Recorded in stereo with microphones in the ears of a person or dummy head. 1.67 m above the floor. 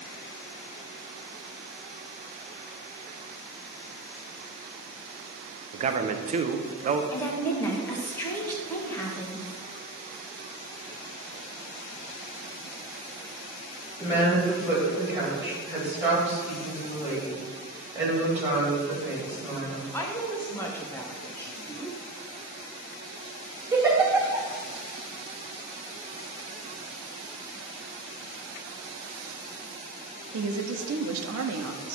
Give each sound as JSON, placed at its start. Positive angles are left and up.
{"t": 5.7, "sound": "a man speaking", "side_deg": -35, "distance_m": 0.6}
{"t": 7.1, "sound": "a woman speaking", "side_deg": 20, "distance_m": 1.3}
{"t": 14.0, "sound": "a woman speaking", "side_deg": -10, "distance_m": 2.5}
{"t": 19.9, "sound": "a woman speaking", "side_deg": 20, "distance_m": 1.0}
{"t": 23.7, "sound": "a giggle", "side_deg": -10, "distance_m": 1.9}
{"t": 30.3, "sound": "a woman speaking", "side_deg": -80, "distance_m": 0.8}